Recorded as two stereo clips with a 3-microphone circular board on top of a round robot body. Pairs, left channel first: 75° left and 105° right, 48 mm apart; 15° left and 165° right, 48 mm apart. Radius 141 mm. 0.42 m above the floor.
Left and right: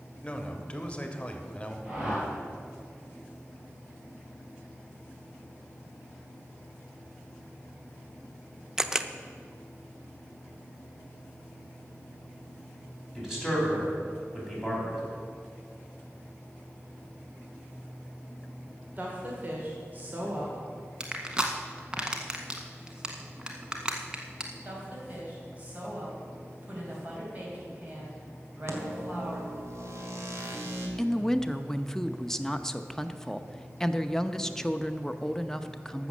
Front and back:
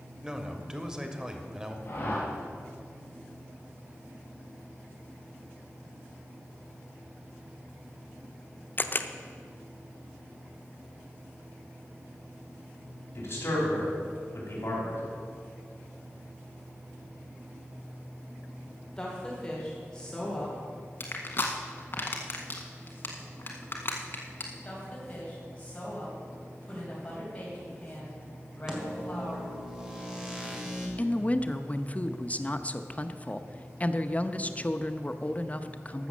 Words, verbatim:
No, no, do as I tell you, and I will... To disturb her would be Margaret. Stuff the fish, sew up. Stuff the fish, sew up. Put in a buttered baking pan, dredge with flour. In the winter, when food was not so plentiful, and their youngest children were old enough to come with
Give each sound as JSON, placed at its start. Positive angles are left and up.
{"t": 0.2, "sound": "a man speaking", "azimuth_deg": 130, "distance_m": 1.5}
{"t": 1.9, "sound": "a whoosh", "azimuth_deg": -30, "distance_m": 3.5}
{"t": 8.8, "sound": "a camera shutter", "azimuth_deg": -25, "distance_m": 0.7}
{"t": 13.2, "sound": "a man speaking", "azimuth_deg": -25, "distance_m": 4.5}
{"t": 19.0, "sound": "a woman speaking", "azimuth_deg": -55, "distance_m": 2.0}
{"t": 21.0, "sound": "crushing", "azimuth_deg": -35, "distance_m": 0.7}
{"t": 24.6, "sound": "a woman speaking", "azimuth_deg": -45, "distance_m": 4.0}
{"t": 28.7, "sound": "a microwave", "azimuth_deg": -90, "distance_m": 1.7}
{"t": 31.0, "sound": "a woman speaking", "azimuth_deg": 5, "distance_m": 0.8}